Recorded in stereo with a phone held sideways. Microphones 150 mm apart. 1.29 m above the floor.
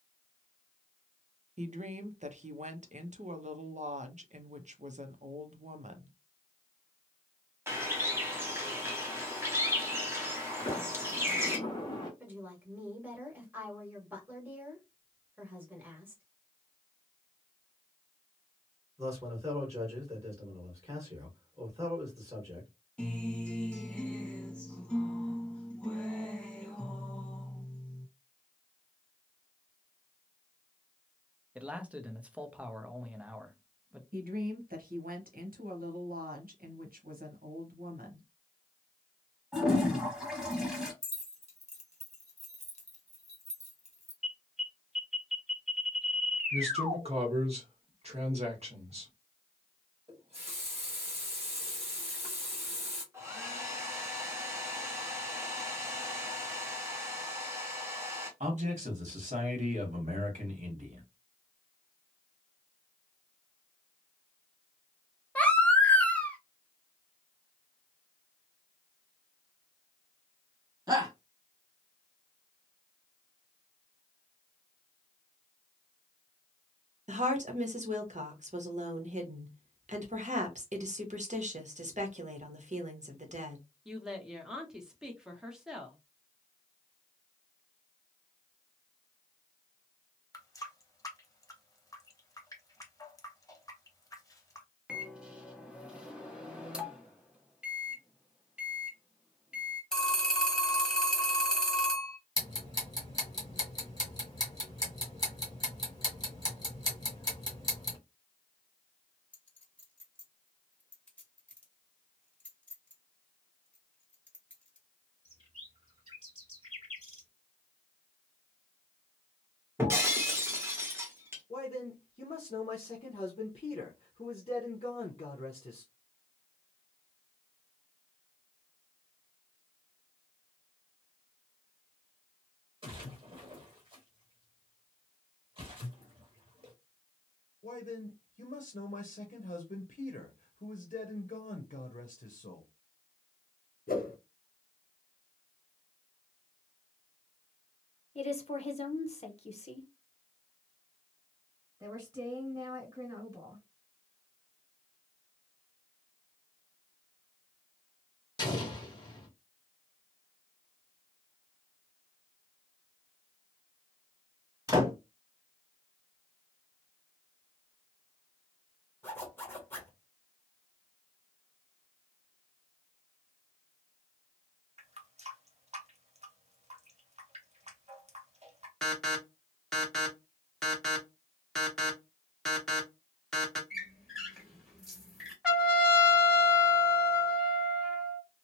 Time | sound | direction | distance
1.6 | a woman speaking | 55° right (ahead or behind) | 0.5 m
7.7 | a bird | 15° right (ahead or behind) | 0.9 m
10.6 | a sliding door | 30° left (ahead or behind) | 1.0 m
12.2 | a woman speaking | 15° right (ahead or behind) | 1.3 m
19.0 | a man speaking | 20° right (ahead or behind) | 1.2 m
23.0 | a guitar | 10° left (ahead or behind) | 1.6 m
31.6 | a man speaking | 10° right (ahead or behind) | 0.5 m
34.1 | a woman speaking | 80° right | 0.9 m
39.5 | a toilet flushing | 5° right (ahead or behind) | 1.3 m
41.0 | keys jangling | 50° left (ahead or behind) | 0.8 m
44.2 | an alarm | 5° right (ahead or behind) | 1.0 m
46.5 | a man speaking | 45° right (ahead or behind) | 1.0 m
50.1 | a running tap | 45° right (ahead or behind) | 1.4 m
53.1 | a hair dryer | 20° right (ahead or behind) | 1.0 m
58.4 | a man speaking | 55° right (ahead or behind) | 1.2 m
65.3 | a baby crying | 10° left (ahead or behind) | 0.6 m
70.9 | a shout | 25° right (ahead or behind) | 1.5 m
77.1 | a woman speaking | 55° right (ahead or behind) | 0.8 m
83.8 | a woman speaking | 5° right (ahead or behind) | 0.9 m
90.3 | a running tap | 25° left (ahead or behind) | 0.6 m
94.9 | a microwave | 5° right (ahead or behind) | 0.7 m
99.9 | a phone ringing | 5° left (ahead or behind) | 1.3 m
102.4 | ticking | 30° left (ahead or behind) | 1.6 m
109.3 | a clink | 10° left (ahead or behind) | 1.2 m
115.2 | a bird | 40° right (ahead or behind) | 1.5 m
119.8 | breaking glass | 15° right (ahead or behind) | 1.0 m
121.5 | a man speaking | 45° left (ahead or behind) | 0.7 m
132.8 | a splash | 35° right (ahead or behind) | 1.3 m
137.6 | a man speaking | 55° left (ahead or behind) | 0.7 m
143.9 | a whoosh | 80° left | 0.7 m
148.2 | a woman speaking | 45° left (ahead or behind) | 0.6 m
151.8 | a woman speaking | 25° right (ahead or behind) | 1.4 m
158.4 | an explosion | 30° left (ahead or behind) | 1.0 m
164.7 | a door slam | 25° right (ahead or behind) | 1.5 m
169.0 | a zipper | 15° left (ahead or behind) | 1.1 m
174.8 | a running tap | 50° right (ahead or behind) | 0.7 m
178.8 | an alarm | 5° left (ahead or behind) | 1.0 m
183.7 | a squeak | centre (ahead or behind) | 1.4 m
185.4 | a trumpet | 5° right (ahead or behind) | 1.2 m